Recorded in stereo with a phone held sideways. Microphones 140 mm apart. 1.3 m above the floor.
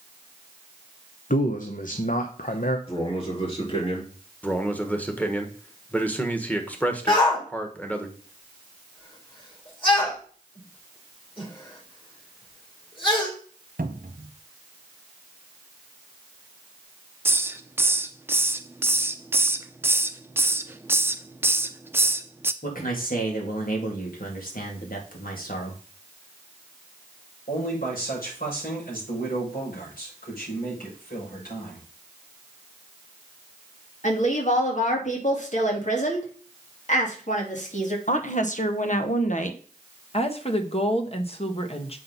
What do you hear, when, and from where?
1.3 s a man speaking: 65° left (ahead or behind), 0.8 m
2.9 s a man speaking: 40° left (ahead or behind), 4.5 m
4.4 s a man speaking: 10° left (ahead or behind), 1.4 m
7.1 s a shout: 35° left (ahead or behind), 3.5 m
13.8 s a cupboard door: 70° right (ahead or behind), 1.0 m
17.2 s a hiss: 15° right (ahead or behind), 0.5 m
22.6 s a man speaking: 70° left (ahead or behind), 2.5 m
27.5 s a man speaking: 80° left, 6.5 m
34.0 s a woman speaking: 55° left (ahead or behind), 2 m
38.1 s a woman speaking: 55° left (ahead or behind), 1.0 m
40.1 s a woman speaking: 40° left (ahead or behind), 1.2 m